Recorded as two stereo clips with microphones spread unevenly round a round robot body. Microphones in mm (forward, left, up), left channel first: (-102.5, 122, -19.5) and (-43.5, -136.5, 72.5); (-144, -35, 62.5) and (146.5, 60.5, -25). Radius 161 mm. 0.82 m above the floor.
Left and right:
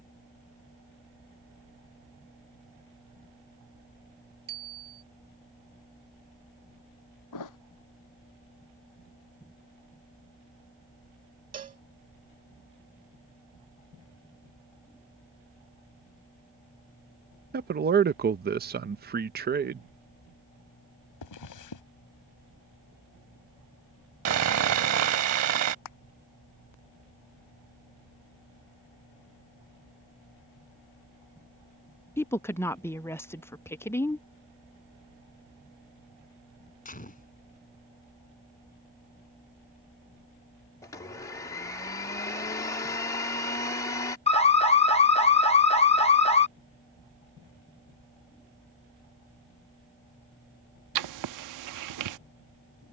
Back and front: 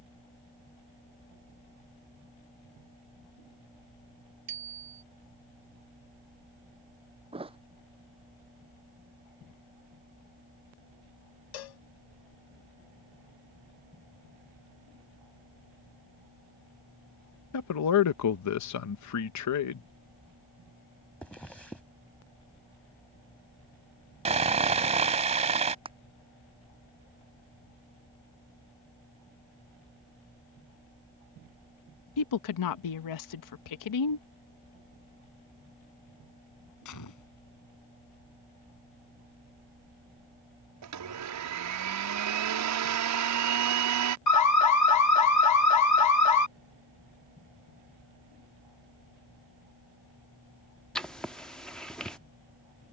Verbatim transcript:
Capital article this on Free Trade. People could not be arrested for picketing.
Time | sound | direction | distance
4.5 | a bicycle bell | straight ahead | ?
7.3 | a thud | 90° left | ?
11.5 | a cowbell | 140° right | ?
17.5 | a man speaking | 140° right | ?
21.2 | a zipper | 115° left | ?
24.2 | sawing | 60° right | ?
25.9 | crushing | 95° left | ?
32.2 | a woman speaking | 170° left | ?
36.9 | a gunshot | 165° left | ?
40.8 | a blender | 30° left | ?
44.3 | an alarm | 160° left | ?
51.0 | writing | 75° right | ?